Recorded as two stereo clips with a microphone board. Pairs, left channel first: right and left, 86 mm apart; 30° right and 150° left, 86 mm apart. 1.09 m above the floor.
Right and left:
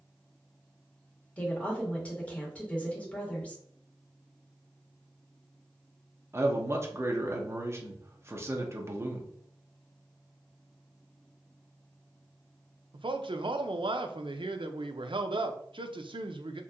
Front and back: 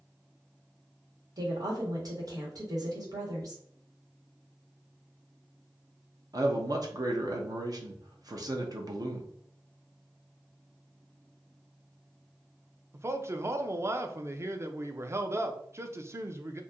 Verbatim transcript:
David often went to the camp to visit his brothers. I have a much greater admiration for Senator Balloon. The folks at home will laugh when they hear that we were held up just as soon as we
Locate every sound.
1.4 s a woman speaking: 165° right, 1.5 m
6.3 s a man speaking: 135° left, 0.8 m
12.9 s a man speaking: 95° left, 0.5 m